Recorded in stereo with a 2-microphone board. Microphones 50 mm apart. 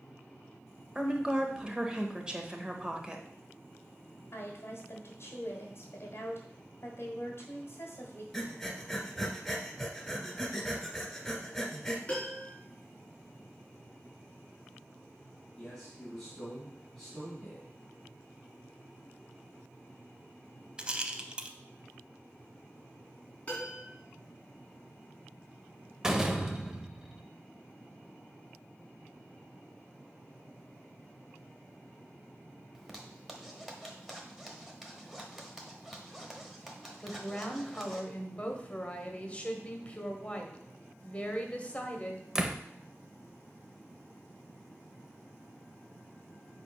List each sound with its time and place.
0.9 s a woman speaking: 15° right (ahead or behind), 0.9 m
4.3 s a woman speaking: 50° left (ahead or behind), 1.3 m
8.3 s breathing: 5° left (ahead or behind), 1.2 m
12.1 s a piano: 25° left (ahead or behind), 3 m
15.6 s a man speaking: 10° left (ahead or behind), 2.5 m
20.8 s a rattle: 20° right (ahead or behind), 0.6 m
23.5 s a piano: 30° left (ahead or behind), 3 m
26.0 s a door slam: 10° right (ahead or behind), 0.6 m
32.8 s a zipper: 5° right (ahead or behind), 1.1 m
37.0 s a woman speaking: 25° left (ahead or behind), 1.1 m
42.4 s a door slam: 10° right (ahead or behind), 0.6 m